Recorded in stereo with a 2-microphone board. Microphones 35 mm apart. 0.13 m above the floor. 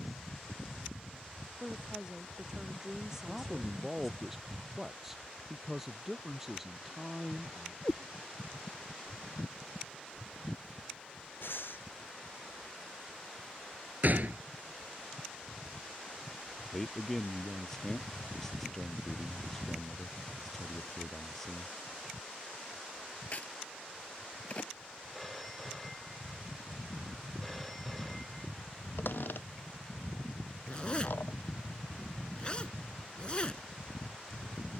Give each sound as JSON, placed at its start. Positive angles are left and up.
{"t": 1.6, "sound": "a woman speaking", "side_deg": -25}
{"t": 3.1, "sound": "a man speaking", "side_deg": -10}
{"t": 7.8, "sound": "a cat meowing", "side_deg": 45}
{"t": 11.4, "sound": "breathing", "side_deg": 85}
{"t": 14.0, "sound": "a gunshot", "side_deg": -55}
{"t": 16.7, "sound": "a man speaking", "side_deg": 10}
{"t": 23.3, "sound": "a crack", "side_deg": 45}
{"t": 25.1, "sound": "a phone ringing", "side_deg": 5}
{"t": 29.0, "sound": "a squeak", "side_deg": 75}
{"t": 30.7, "sound": "a zipper", "side_deg": 30}